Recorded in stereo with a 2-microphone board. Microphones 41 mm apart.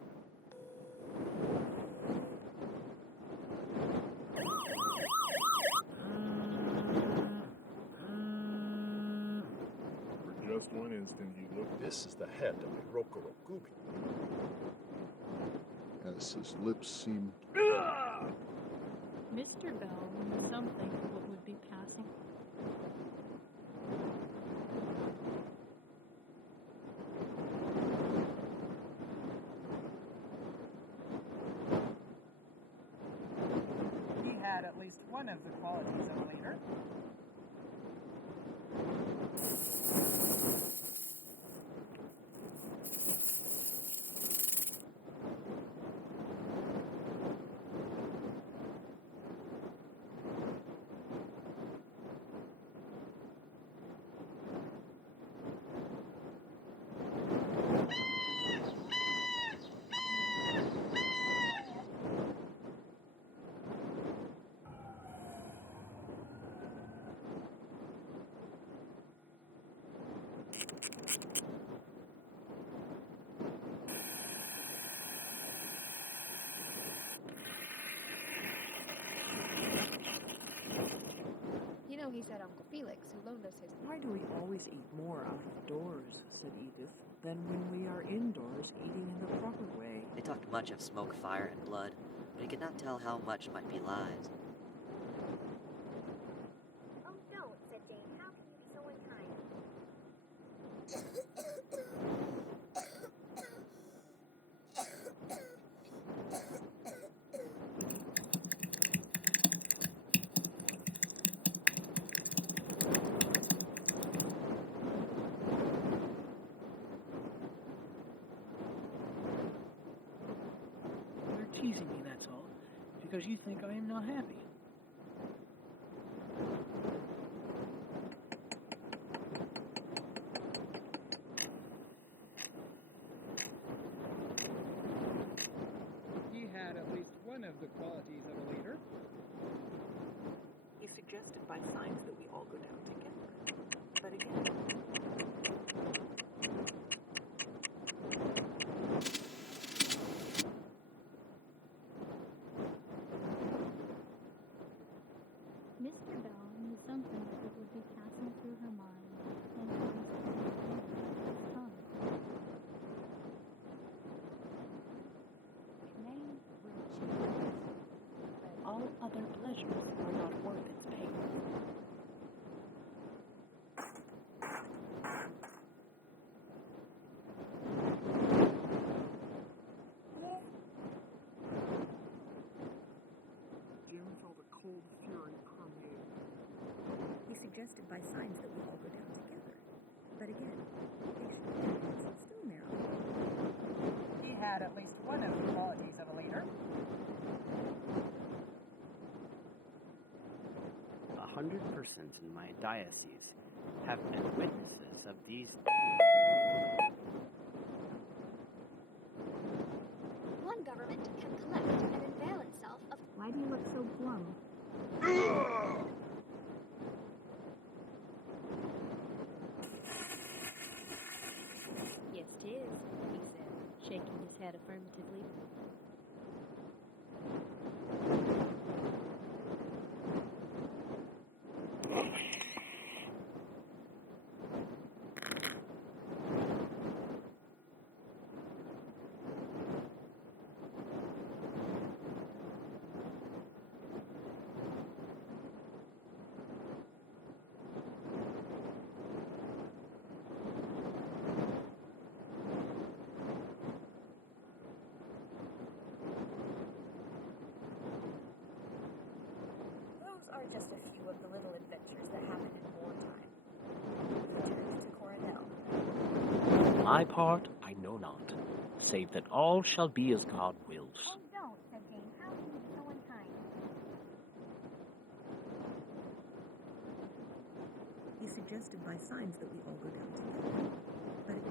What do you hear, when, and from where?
0.5 s a phone ringing: 75° left (ahead or behind)
4.4 s a siren: 50° right (ahead or behind)
5.9 s a phone buzzing: 40° right (ahead or behind)
10.3 s a man speaking: 55° left (ahead or behind)
11.8 s a man speaking: 5° left (ahead or behind)
16.0 s a man speaking: 15° left (ahead or behind)
17.5 s a scream: 40° left (ahead or behind)
19.3 s a woman speaking: 35° right (ahead or behind)
34.2 s a woman speaking: 70° right (ahead or behind)
39.4 s a rattle: 60° left (ahead or behind)
57.9 s a scream: 15° left (ahead or behind)
64.7 s a siren: 60° right (ahead or behind); by 67.2 s 70° right (ahead or behind)
70.5 s a camera shutter: 65° right (ahead or behind)
73.9 s a hiss: 55° right (ahead or behind)
77.3 s tearing paper: 45° right (ahead or behind)
81.9 s a woman speaking: 20° left (ahead or behind)
83.8 s a woman speaking: 70° left (ahead or behind)
90.2 s a man speaking: 10° right (ahead or behind)
97.0 s a woman speaking: 80° right
100.9 s a cough: 10° left (ahead or behind)
107.8 s typing on a keyboard: 30° left (ahead or behind)
121.3 s a man speaking: 35° left (ahead or behind)
128.1 s hammering: 85° right
131.4 s ticking: 45° left (ahead or behind)
136.3 s a woman speaking: 35° left (ahead or behind)
140.8 s a woman speaking: 45° left (ahead or behind)
143.5 s ticking: 60° left (ahead or behind)
149.0 s a bird: 15° right (ahead or behind)
155.8 s a woman speaking: 40° right (ahead or behind)
165.9 s a woman speaking: 20° left (ahead or behind)
168.6 s a woman speaking: 40° left (ahead or behind)
173.8 s breaking glass: 80° right
180.2 s a child speaking: 65° right (ahead or behind)
183.9 s a woman speaking: 50° right (ahead or behind)
187.3 s a woman speaking: 55° left (ahead or behind)
194.2 s a woman speaking: 65° left (ahead or behind)
201.2 s a man speaking: 50° right (ahead or behind)
205.7 s a chime: 60° left (ahead or behind)
210.4 s a woman speaking: 20° right (ahead or behind)
213.2 s a woman speaking: 80° right
215.0 s a scream: 10° left (ahead or behind)
219.6 s crumpling: 75° left (ahead or behind)
222.1 s a woman speaking: 30° right (ahead or behind)
231.8 s a squeak: 60° right (ahead or behind)
235.2 s a pop: 40° right (ahead or behind)
260.0 s a woman speaking: 75° left (ahead or behind)
266.7 s a man speaking: 35° left (ahead or behind)
271.1 s a woman speaking: 45° left (ahead or behind)
278.2 s a woman speaking: 85° right